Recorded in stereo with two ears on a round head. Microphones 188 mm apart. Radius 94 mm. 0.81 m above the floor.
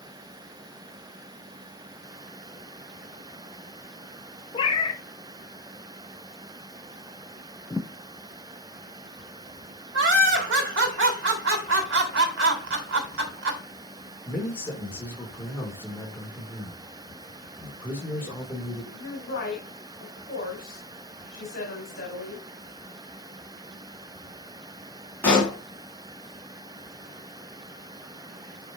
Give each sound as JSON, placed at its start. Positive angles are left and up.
{"t": 4.5, "sound": "a cat meowing", "side_deg": 25, "distance_m": 0.8}
{"t": 7.7, "sound": "a thud", "side_deg": 5, "distance_m": 0.5}
{"t": 9.9, "sound": "laughter", "side_deg": -65, "distance_m": 3.0}
{"t": 14.2, "sound": "a man speaking", "side_deg": 10, "distance_m": 3.0}
{"t": 18.9, "sound": "a woman speaking", "side_deg": 45, "distance_m": 2.5}
{"t": 25.2, "sound": "a pop", "side_deg": 5, "distance_m": 4.0}